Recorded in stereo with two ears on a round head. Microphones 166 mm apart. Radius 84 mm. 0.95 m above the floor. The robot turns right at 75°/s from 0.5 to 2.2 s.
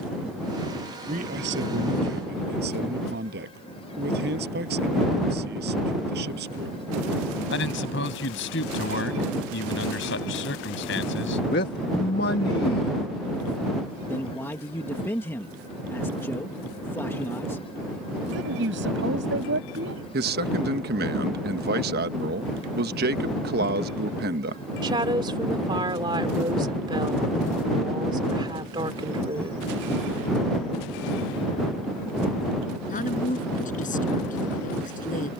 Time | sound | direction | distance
1.1 | a man speaking | 140° right | ?
7.5 | a man speaking | 75° left (ahead or behind) | ?
11.5 | a man speaking | 55° left (ahead or behind) | ?
14.1 | a man speaking | 10° left (ahead or behind) | ?
18.3 | a woman speaking | 75° right (ahead or behind) | ?
20.1 | a man speaking | 55° right (ahead or behind) | ?
24.8 | a woman speaking | 25° right (ahead or behind) | ?
32.9 | a woman speaking | 45° left (ahead or behind) | ?